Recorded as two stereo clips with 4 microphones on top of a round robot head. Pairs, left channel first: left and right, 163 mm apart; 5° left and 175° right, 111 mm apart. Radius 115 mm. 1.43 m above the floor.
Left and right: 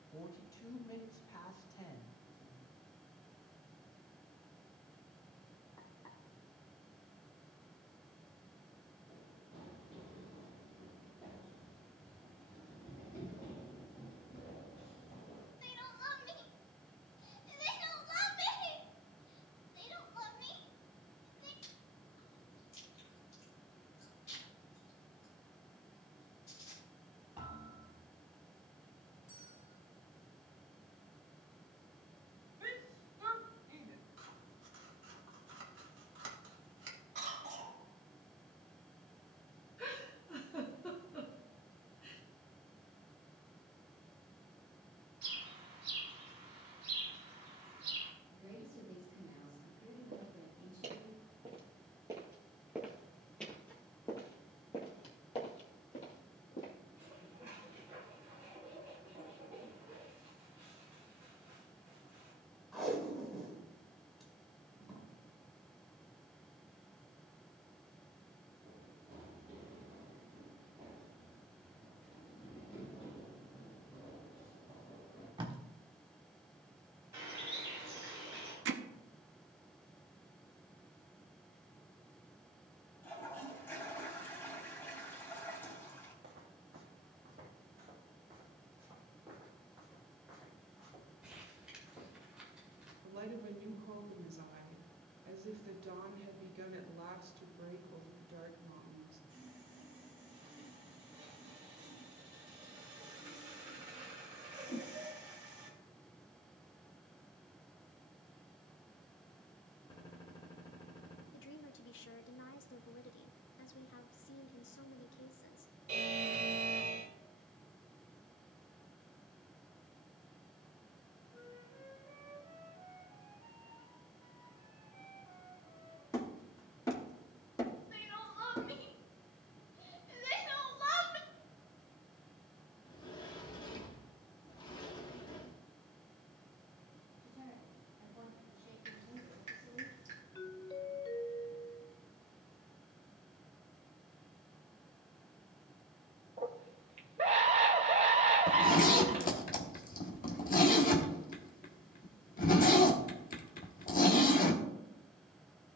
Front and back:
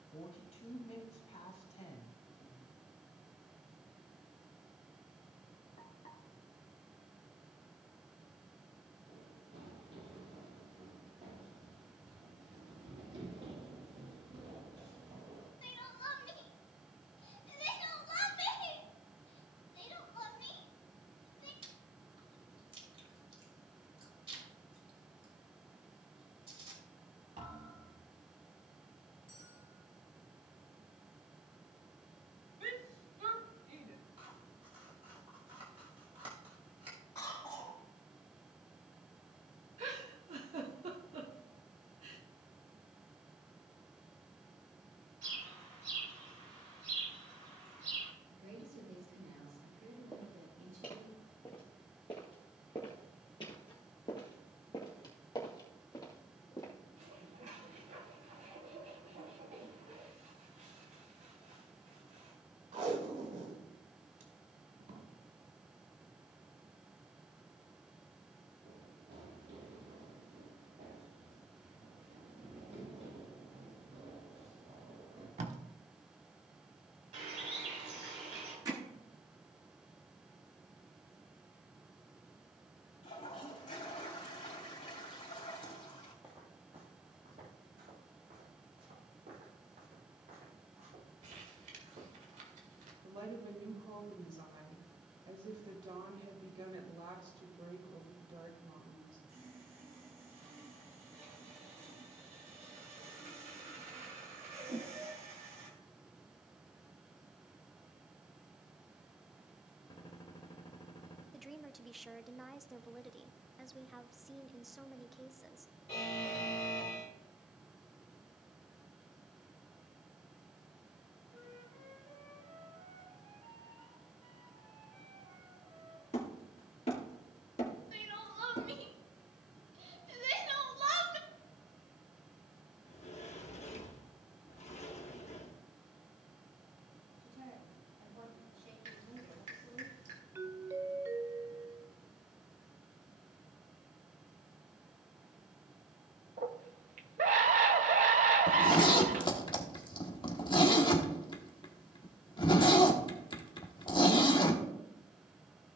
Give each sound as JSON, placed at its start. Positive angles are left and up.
{"t": 0.1, "sound": "a woman speaking", "azimuth_deg": 25, "distance_m": 3.0}
{"t": 5.8, "sound": "frying", "azimuth_deg": 25, "distance_m": 1.4}
{"t": 9.1, "sound": "running footsteps", "azimuth_deg": 175, "distance_m": 4.5}
{"t": 15.6, "sound": "crying", "azimuth_deg": 30, "distance_m": 1.2}
{"t": 21.6, "sound": "chewing", "azimuth_deg": 150, "distance_m": 3.0}
{"t": 27.4, "sound": "a thud", "azimuth_deg": -170, "distance_m": 4.5}
{"t": 29.3, "sound": "a bell", "azimuth_deg": 45, "distance_m": 3.0}
{"t": 32.6, "sound": "a shout", "azimuth_deg": -160, "distance_m": 1.7}
{"t": 34.2, "sound": "scissors", "azimuth_deg": -110, "distance_m": 1.8}
{"t": 37.1, "sound": "a cough", "azimuth_deg": -70, "distance_m": 3.0}
{"t": 39.8, "sound": "a giggle", "azimuth_deg": 175, "distance_m": 2.0}
{"t": 45.2, "sound": "a bird", "azimuth_deg": -130, "distance_m": 3.0}
{"t": 48.3, "sound": "a woman speaking", "azimuth_deg": -165, "distance_m": 3.0}
{"t": 50.1, "sound": "footsteps", "azimuth_deg": -70, "distance_m": 2.0}
{"t": 57.0, "sound": "dishes clattering", "azimuth_deg": -170, "distance_m": 4.5}
{"t": 62.7, "sound": "tape being pulled", "azimuth_deg": 180, "distance_m": 1.7}
{"t": 68.7, "sound": "running footsteps", "azimuth_deg": -155, "distance_m": 3.0}
{"t": 75.4, "sound": "tape being pulled", "azimuth_deg": -155, "distance_m": 1.0}
{"t": 77.1, "sound": "a bird", "azimuth_deg": -165, "distance_m": 4.5}
{"t": 78.7, "sound": "hammering", "azimuth_deg": -105, "distance_m": 0.7}
{"t": 83.0, "sound": "a toilet flushing", "azimuth_deg": 15, "distance_m": 3.0}
{"t": 86.2, "sound": "footsteps", "azimuth_deg": -95, "distance_m": 2.5}
{"t": 91.2, "sound": "crumpling", "azimuth_deg": -175, "distance_m": 1.9}
{"t": 93.0, "sound": "a woman speaking", "azimuth_deg": -120, "distance_m": 1.7}
{"t": 99.3, "sound": "sawing", "azimuth_deg": -155, "distance_m": 1.8}
{"t": 104.7, "sound": "a whoosh", "azimuth_deg": 130, "distance_m": 1.5}
{"t": 109.9, "sound": "a gunshot", "azimuth_deg": 35, "distance_m": 1.5}
{"t": 111.3, "sound": "a woman speaking", "azimuth_deg": 95, "distance_m": 0.6}
{"t": 115.9, "sound": "a buzzer", "azimuth_deg": -55, "distance_m": 3.0}
{"t": 121.3, "sound": "a flute", "azimuth_deg": -175, "distance_m": 5.0}
{"t": 126.1, "sound": "hammering", "azimuth_deg": 20, "distance_m": 1.8}
{"t": 127.9, "sound": "crying", "azimuth_deg": 165, "distance_m": 1.5}
{"t": 132.8, "sound": "a sliding door", "azimuth_deg": 25, "distance_m": 1.0}
{"t": 137.2, "sound": "a woman speaking", "azimuth_deg": -170, "distance_m": 3.5}
{"t": 138.8, "sound": "dripping", "azimuth_deg": -145, "distance_m": 2.0}
{"t": 140.3, "sound": "a doorbell", "azimuth_deg": 135, "distance_m": 0.6}
{"t": 146.4, "sound": "a scream", "azimuth_deg": -150, "distance_m": 0.6}
{"t": 148.5, "sound": "a zipper", "azimuth_deg": 55, "distance_m": 1.3}